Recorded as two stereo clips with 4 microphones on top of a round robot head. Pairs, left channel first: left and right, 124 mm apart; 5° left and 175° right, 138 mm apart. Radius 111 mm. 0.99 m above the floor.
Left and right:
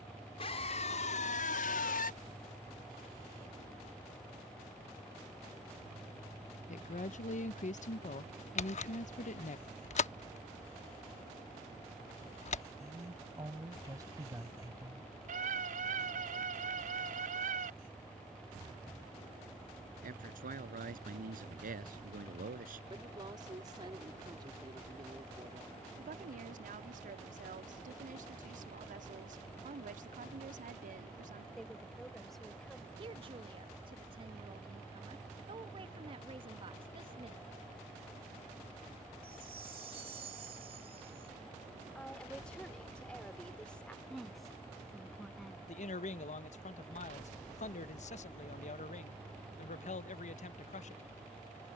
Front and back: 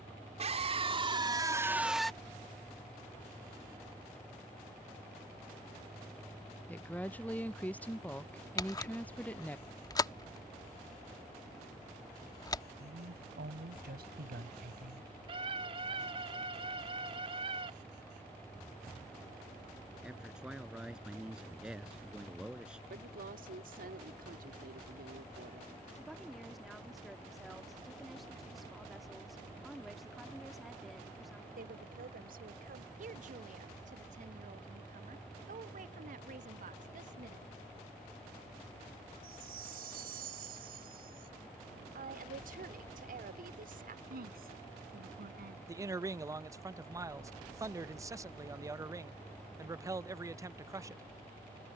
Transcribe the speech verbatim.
It gradually increased in bulk, and he transferred it next. We've only just begun painting. After trying to rise by means of the gas, I'm going to lower the ship. David Lawson silently contemplated the yellow photo. The Buccaneers now bestirred themselves to finish the two small vessels on which the carpenters had been for some. They were the pilgrims who had come. Here, Julia, to the ten-year-old newcomer. Go away from that raisin box this minute. I am returning to Araby this afternoon. Thanks. The inner ring along its front of Miles thundered incessantly on the outer ring, and repelled every attempt to crush it.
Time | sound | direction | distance
0.4 | a scream | 145° left | ?
6.7 | a woman speaking | 85° left | ?
8.6 | a camera shutter | 65° left | ?
12.8 | a man speaking | 160° right | ?
15.3 | a scream | 115° right | ?
20.0 | a man speaking | 90° right | ?
22.9 | a woman speaking | 155° right | ?
26.0 | a woman speaking | 85° right | ?
31.6 | a woman speaking | straight behind | ?
33.0 | a woman speaking | 145° right | ?
39.2 | a chime | 145° right | ?
42.0 | a woman speaking | 175° left | ?
44.1 | a woman speaking | straight behind | ?
45.7 | a man speaking | 115° left | ?